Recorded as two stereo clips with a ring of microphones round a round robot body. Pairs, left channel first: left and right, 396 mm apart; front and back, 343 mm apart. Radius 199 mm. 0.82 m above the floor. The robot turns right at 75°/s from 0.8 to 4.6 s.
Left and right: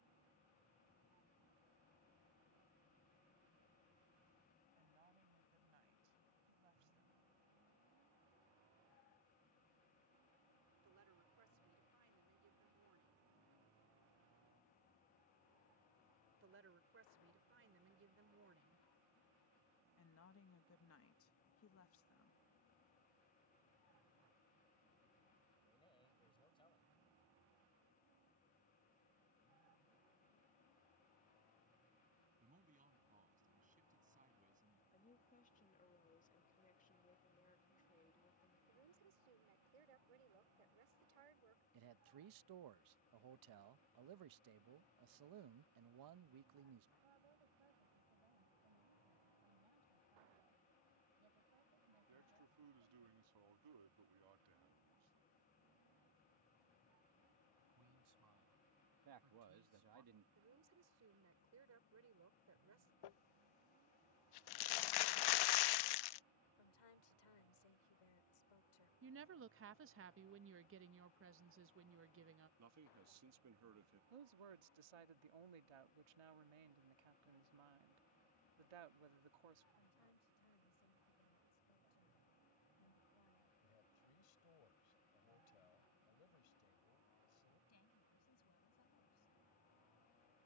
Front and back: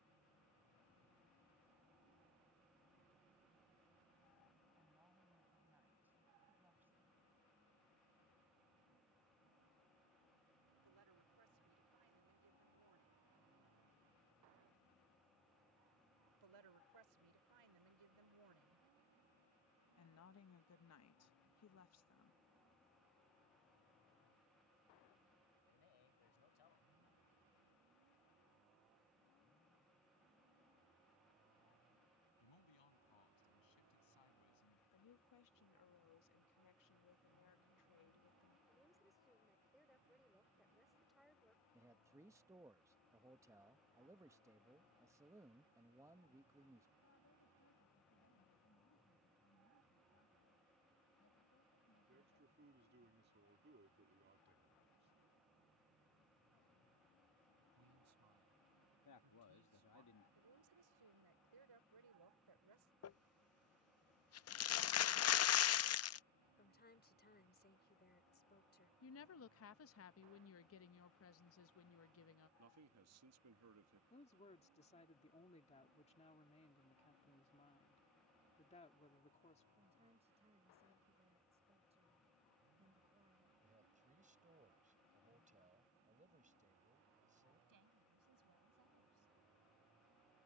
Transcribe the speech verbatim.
The letter requests me to find them and give them warning. And nodding a good night, he left them. The movie unpaused and shifted sideways in the... A new question arose in connection with American trade with It had three stores, a hotel, a livery stable, a saloon, and one weekly newspaper. The extra food is doing us all good, but we are tankers. William smiled. The fact was that I didn't... The rooms had assumed that cleared-up, ready look that rested... From time to time, Saint Hubert spoke to her. You never look half as happy when you are getting your presents as when you are giving up. Nothing has since been heard of him. Those words decided the only doubt which now remained in the captain's mind. The doubt whether the course... From time to time, Saint Hubert spoke to her. And replied. It had three stores, a hotel, a livery stable, a saloon... Daniels as well as others.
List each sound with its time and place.
4.8 s a woman speaking: 95° right
10.8 s a woman speaking: 140° right
16.4 s a woman speaking: 150° right
20.0 s a woman speaking: 40° left
25.7 s a man speaking: 10° left
32.4 s a man speaking: 15° right
34.9 s a woman speaking: 20° left
38.7 s a woman speaking: 90° right
41.7 s a man speaking: 100° right
47.0 s a woman speaking: 60° right
52.1 s a man speaking: 115° right
57.6 s a man speaking: 135° right
59.0 s a man speaking: 50° right
60.4 s a woman speaking: 145° right
63.0 s crumpling: 55° left
66.6 s a woman speaking: 65° left
69.0 s a woman speaking: 40° right
72.6 s a man speaking: 135° right
74.1 s a woman speaking: 75° right
79.8 s a woman speaking: 105° left
83.6 s a man speaking: 110° left
87.7 s a woman speaking: 145° left